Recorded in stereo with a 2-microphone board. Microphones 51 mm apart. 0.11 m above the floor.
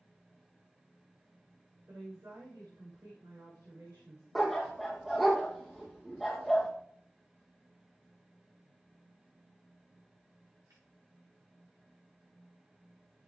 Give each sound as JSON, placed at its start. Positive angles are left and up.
{"t": 1.9, "sound": "a woman speaking", "side_deg": -70, "distance_m": 8.0}
{"t": 4.3, "sound": "a dog barking", "side_deg": 0, "distance_m": 1.9}
{"t": 10.7, "sound": "a finger snap", "side_deg": -80, "distance_m": 8.5}